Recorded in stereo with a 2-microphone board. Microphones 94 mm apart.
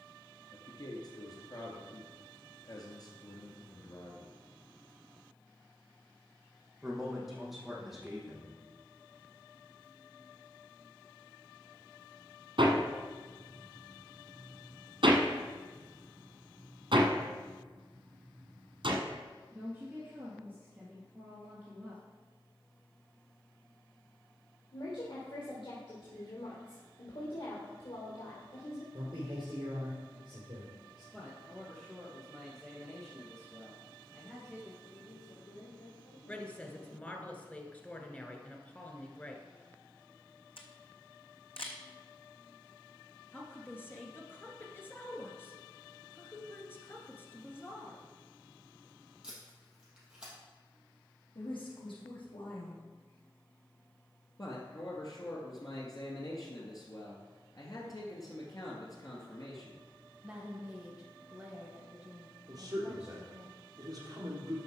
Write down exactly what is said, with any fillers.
At the gates, there was a crowd of people, peasants, women, and arrival. For a moment, Tom's heart misgave him. Don't you get drunk, Missus Debbie, or I'll lock you up. The merchant at first objected to these remarks, and pointed out to all that he was... Don't be hasty, Your Honor, said Billy. Despite however short was my examination of this well, I had taken three weeks of the day. Freddie says it's marvelously extraordinary and appallingly great. How could they say the carpet is ours? Who brings carpets to bazaar? The risk was worthwhile. But, however short was my examination of this well, I had taken some account of its conformation. Madame Maid glared at Virginia. But certainly, Zach, it has come in good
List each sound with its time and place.
0.5 s a man speaking: 50° left (ahead or behind), 2.0 m
6.8 s a man speaking: centre (ahead or behind), 4 m
12.6 s hammering: 70° right (ahead or behind), 1.6 m
19.5 s a woman speaking: 20° right (ahead or behind), 2.5 m
24.7 s a woman speaking: 65° left (ahead or behind), 3 m
28.9 s a man speaking: 50° right (ahead or behind), 4 m
31.1 s a man speaking: 5° left (ahead or behind), 2.5 m
34.8 s a woman speaking: 55° left (ahead or behind), 4.5 m
36.3 s a woman speaking: 15° left (ahead or behind), 1.4 m
40.6 s a camera shutter: 80° left, 1.3 m
43.3 s a woman speaking: 25° left (ahead or behind), 1.9 m
49.2 s tape being pulled: 10° right (ahead or behind), 4 m
51.4 s a woman speaking: 70° left (ahead or behind), 4.5 m
54.4 s a man speaking: 45° left (ahead or behind), 2.0 m
60.2 s a woman speaking: 10° right (ahead or behind), 3.5 m
62.5 s a man speaking: 40° right (ahead or behind), 3 m